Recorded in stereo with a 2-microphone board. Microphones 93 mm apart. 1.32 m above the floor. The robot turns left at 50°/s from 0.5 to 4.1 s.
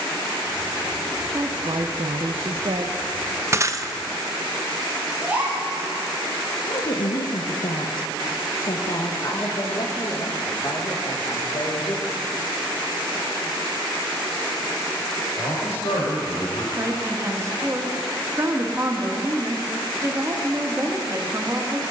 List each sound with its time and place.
1.3 s a woman speaking: 50° right, 0.7 m; by 3.0 s 130° right, 0.7 m
3.5 s breaking glass: 30° right (ahead or behind), 0.5 m; by 3.9 s 40° right (ahead or behind), 0.5 m
5.2 s a gasp: 15° right (ahead or behind), 3 m
6.7 s a woman speaking: 60° left (ahead or behind), 1.0 m
9.2 s a man speaking: 45° left (ahead or behind), 2.0 m
15.4 s a man speaking: 85° left, 5.5 m
16.8 s a woman speaking: 30° right (ahead or behind), 1.8 m